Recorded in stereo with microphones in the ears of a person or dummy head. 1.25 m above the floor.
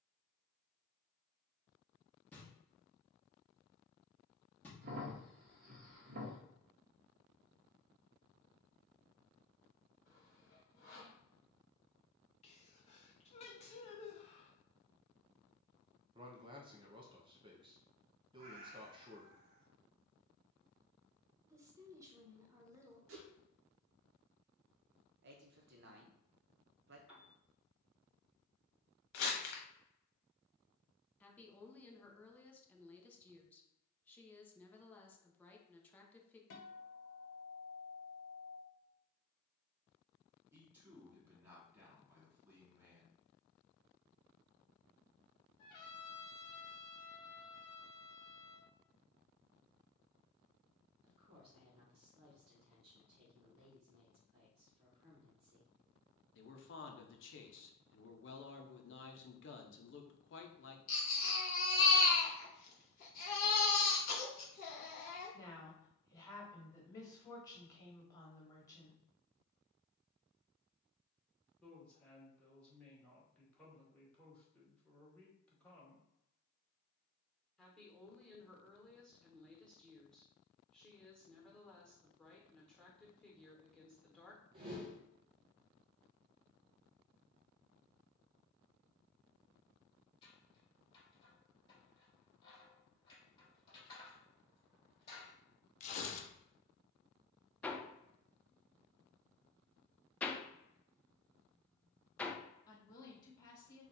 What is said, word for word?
But on glancing at Rostov's face, Ilian stopped short. The Swedish women are little. eighteen fifty-nine. Play. Happy only in her earliest and latest years, she is nevertheless a bright and attractive figure. He too had been knocked down by the fleeing man. Of course, I had not the slightest intention of taking the lady's maid's place for a permanency. They were fond of the chase, and were well armed with knives and guns, and looked quite like... Now, it happened that misfortune came upon the merchant. Those handbills may not be permanently posted for a week to come. Happy only in her earliest and latest years, she is nevertheless a bright and attractive figure against the dark... Unwilling to pass the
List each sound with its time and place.
2.3 s knocking: 15° left (ahead or behind), 1.5 m
4.8 s a crack: 55° right (ahead or behind), 1.0 m
10.1 s sawing: 40° left (ahead or behind), 1.2 m
12.4 s a sneeze: 35° left (ahead or behind), 0.8 m
16.1 s a man speaking: 20° right (ahead or behind), 0.6 m
18.4 s a cat meowing: 40° right (ahead or behind), 0.6 m
21.5 s a woman speaking: 15° right (ahead or behind), 1.2 m
23.1 s a whoosh: 60° right (ahead or behind), 0.8 m
25.2 s a man speaking: 65° right (ahead or behind), 0.9 m
27.1 s a piano: centre (ahead or behind), 1.6 m
29.1 s crumpling: 70° left (ahead or behind), 1.0 m
31.2 s a woman speaking: 15° left (ahead or behind), 0.8 m
36.5 s a guitar: 65° left (ahead or behind), 0.9 m
40.5 s a man speaking: 10° right (ahead or behind), 1.9 m
45.6 s a trumpet: 30° left (ahead or behind), 2 m
51.0 s a woman speaking: 30° right (ahead or behind), 1.0 m
56.4 s a man speaking: 60° left (ahead or behind), 0.7 m
60.9 s a baby crying: 55° left (ahead or behind), 1.6 m
65.3 s a woman speaking: 15° left (ahead or behind), 1.3 m
71.6 s a woman speaking: 10° left (ahead or behind), 2 m
77.6 s a woman speaking: 5° left (ahead or behind), 1.3 m
84.5 s a whoosh: 30° right (ahead or behind), 1.4 m
90.2 s scissors: 35° left (ahead or behind), 2 m
95.8 s tearing paper: 45° left (ahead or behind), 0.8 m
97.6 s hammering: 15° left (ahead or behind), 0.7 m
102.7 s a woman speaking: 30° left (ahead or behind), 1.0 m